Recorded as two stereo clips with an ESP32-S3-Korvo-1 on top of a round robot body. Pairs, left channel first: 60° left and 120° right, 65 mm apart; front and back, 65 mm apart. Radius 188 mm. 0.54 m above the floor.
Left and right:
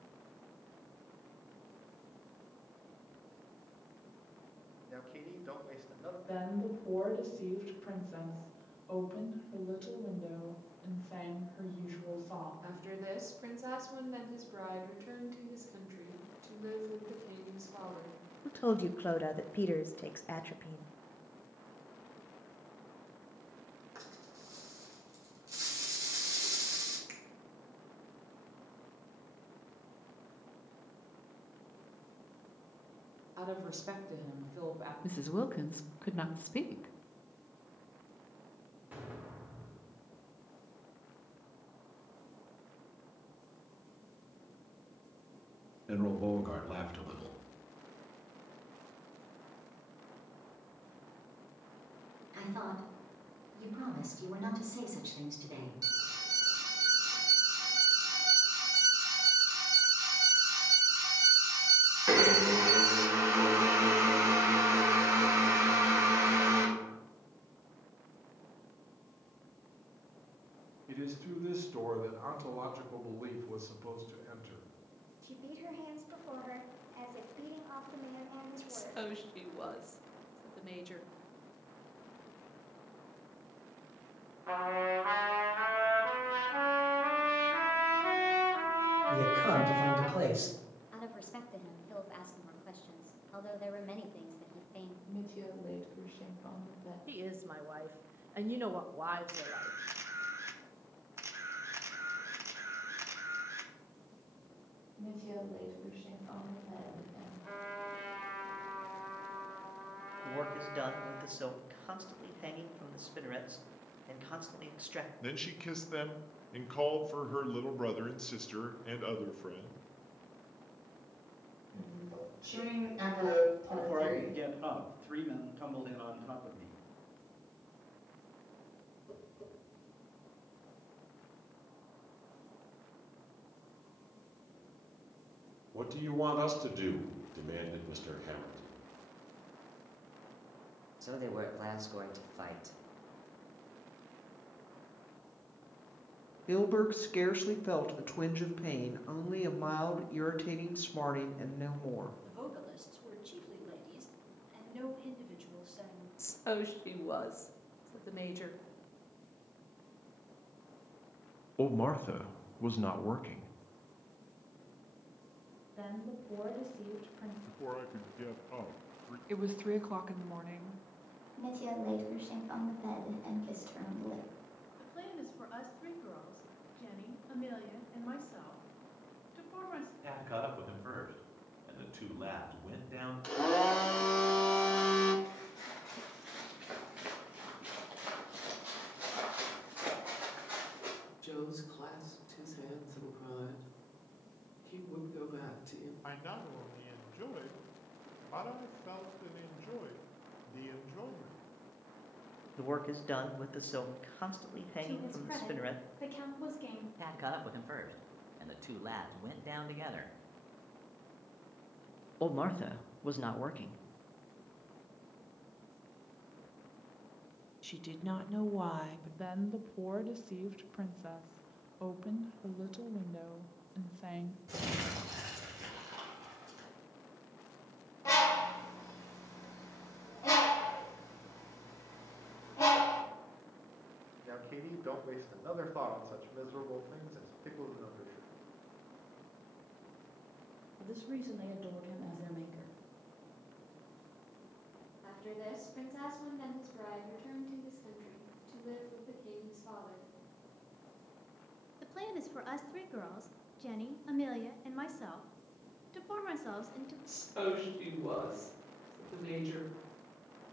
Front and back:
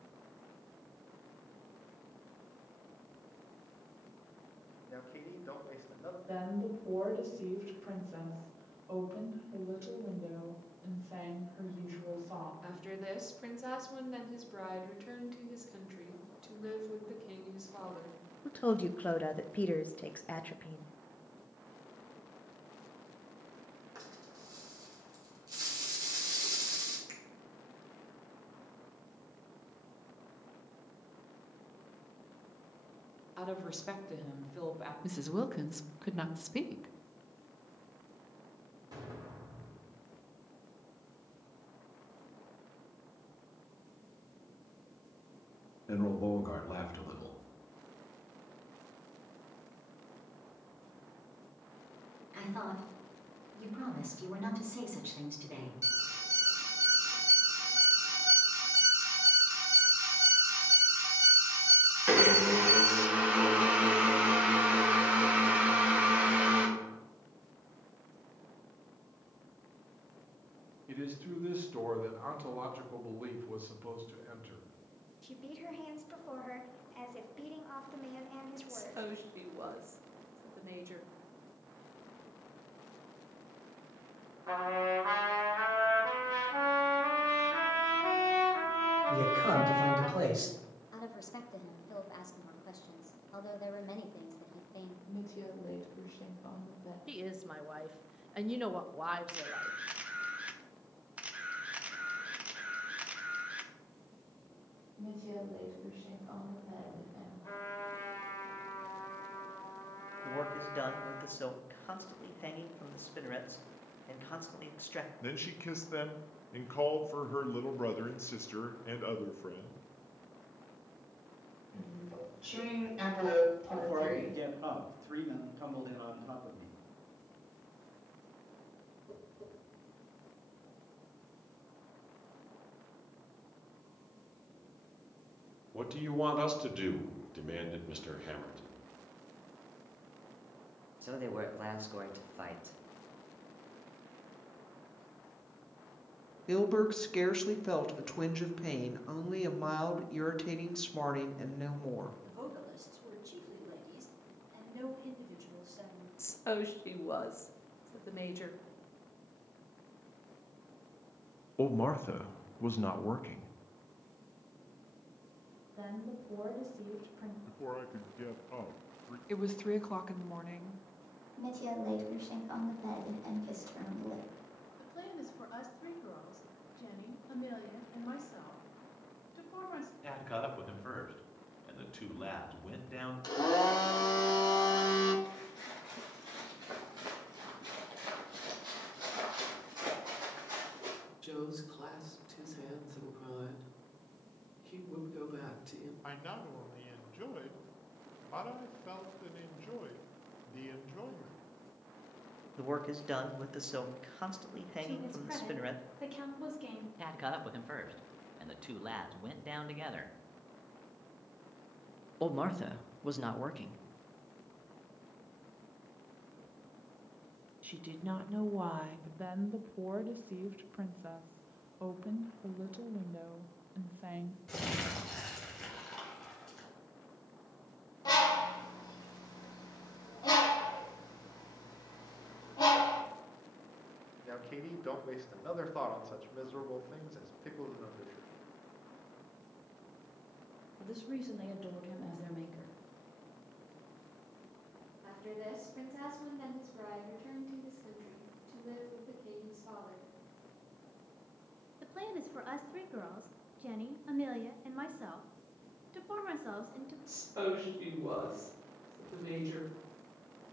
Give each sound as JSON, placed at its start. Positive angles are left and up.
{"t": 4.9, "sound": "a man speaking", "azimuth_deg": -40, "distance_m": 1.3}
{"t": 6.3, "sound": "a woman speaking", "azimuth_deg": 135, "distance_m": 3.5}
{"t": 12.6, "sound": "a woman speaking", "azimuth_deg": -100, "distance_m": 2.0}
{"t": 18.4, "sound": "a woman speaking", "azimuth_deg": 45, "distance_m": 0.6}
{"t": 23.9, "sound": "a rattle", "azimuth_deg": -155, "distance_m": 1.8}
{"t": 27.1, "sound": "a finger snap", "azimuth_deg": -170, "distance_m": 1.9}
{"t": 33.4, "sound": "a woman speaking", "azimuth_deg": -95, "distance_m": 1.4}
{"t": 35.0, "sound": "a woman speaking", "azimuth_deg": 95, "distance_m": 0.7}
{"t": 38.9, "sound": "an explosion", "azimuth_deg": 175, "distance_m": 1.9}
{"t": 45.9, "sound": "a man speaking", "azimuth_deg": -35, "distance_m": 1.3}
{"t": 52.3, "sound": "a woman speaking", "azimuth_deg": -125, "distance_m": 2.0}
{"t": 55.8, "sound": "an alarm", "azimuth_deg": -140, "distance_m": 1.3}
{"t": 62.1, "sound": "a blender", "azimuth_deg": -120, "distance_m": 1.6}
{"t": 70.9, "sound": "a man speaking", "azimuth_deg": -130, "distance_m": 1.5}
{"t": 75.2, "sound": "a woman speaking", "azimuth_deg": -90, "distance_m": 1.5}
{"t": 78.7, "sound": "a woman speaking", "azimuth_deg": 140, "distance_m": 1.0}
{"t": 84.5, "sound": "a trumpet", "azimuth_deg": -165, "distance_m": 2.0}
{"t": 89.1, "sound": "a man speaking", "azimuth_deg": -170, "distance_m": 3.0}
{"t": 90.9, "sound": "a woman speaking", "azimuth_deg": -5, "distance_m": 1.1}
{"t": 95.1, "sound": "a woman speaking", "azimuth_deg": 5, "distance_m": 1.8}
{"t": 97.1, "sound": "a woman speaking", "azimuth_deg": -110, "distance_m": 0.7}
{"t": 99.3, "sound": "a camera shutter", "azimuth_deg": -120, "distance_m": 0.8}
{"t": 105.0, "sound": "a woman speaking", "azimuth_deg": 130, "distance_m": 3.5}
{"t": 107.4, "sound": "a trumpet", "azimuth_deg": -35, "distance_m": 1.7}
{"t": 110.2, "sound": "a man speaking", "azimuth_deg": -55, "distance_m": 1.0}
{"t": 115.2, "sound": "a man speaking", "azimuth_deg": -20, "distance_m": 0.9}
{"t": 121.7, "sound": "chewing", "azimuth_deg": -105, "distance_m": 2.5}
{"t": 123.8, "sound": "a man speaking", "azimuth_deg": -175, "distance_m": 1.6}
{"t": 129.1, "sound": "tapping", "azimuth_deg": 140, "distance_m": 4.0}
{"t": 135.7, "sound": "a man speaking", "azimuth_deg": -105, "distance_m": 1.3}
{"t": 141.0, "sound": "a man speaking", "azimuth_deg": -120, "distance_m": 1.2}
{"t": 146.5, "sound": "a woman speaking", "azimuth_deg": 75, "distance_m": 1.0}
{"t": 152.2, "sound": "a woman speaking", "azimuth_deg": 165, "distance_m": 1.7}
{"t": 156.2, "sound": "a woman speaking", "azimuth_deg": 35, "distance_m": 0.9}
{"t": 161.6, "sound": "a man speaking", "azimuth_deg": 25, "distance_m": 0.7}
{"t": 165.8, "sound": "a woman speaking", "azimuth_deg": 165, "distance_m": 1.9}
{"t": 167.5, "sound": "a man speaking", "azimuth_deg": 20, "distance_m": 0.6}
{"t": 169.3, "sound": "a woman speaking", "azimuth_deg": -70, "distance_m": 0.7}
{"t": 171.4, "sound": "a woman speaking", "azimuth_deg": 180, "distance_m": 2.0}
{"t": 174.8, "sound": "a woman speaking", "azimuth_deg": -5, "distance_m": 1.5}
{"t": 180.0, "sound": "a man speaking", "azimuth_deg": -75, "distance_m": 1.6}
{"t": 183.2, "sound": "a blender", "azimuth_deg": -15, "distance_m": 1.1}
{"t": 185.2, "sound": "footsteps", "azimuth_deg": 5, "distance_m": 0.6}
{"t": 191.2, "sound": "a woman speaking", "azimuth_deg": 100, "distance_m": 2.0}
{"t": 196.0, "sound": "a man speaking", "azimuth_deg": 60, "distance_m": 1.1}
{"t": 202.6, "sound": "a man speaking", "azimuth_deg": 105, "distance_m": 0.8}
{"t": 204.8, "sound": "a woman speaking", "azimuth_deg": 105, "distance_m": 2.0}
{"t": 207.0, "sound": "a man speaking", "azimuth_deg": -115, "distance_m": 0.9}
{"t": 212.2, "sound": "a man speaking", "azimuth_deg": 90, "distance_m": 0.7}
{"t": 217.6, "sound": "a woman speaking", "azimuth_deg": 145, "distance_m": 0.7}
{"t": 219.2, "sound": "a woman speaking", "azimuth_deg": 175, "distance_m": 0.6}
{"t": 224.5, "sound": "crumpling", "azimuth_deg": -80, "distance_m": 0.5}
{"t": 228.1, "sound": "a bird", "azimuth_deg": 20, "distance_m": 1.0}
{"t": 234.2, "sound": "a man speaking", "azimuth_deg": -85, "distance_m": 1.3}
{"t": 240.8, "sound": "a woman speaking", "azimuth_deg": -100, "distance_m": 1.2}
{"t": 245.0, "sound": "a woman speaking", "azimuth_deg": 135, "distance_m": 1.5}
{"t": 251.8, "sound": "a woman speaking", "azimuth_deg": 140, "distance_m": 0.7}
{"t": 257.1, "sound": "a woman speaking", "azimuth_deg": 155, "distance_m": 2.5}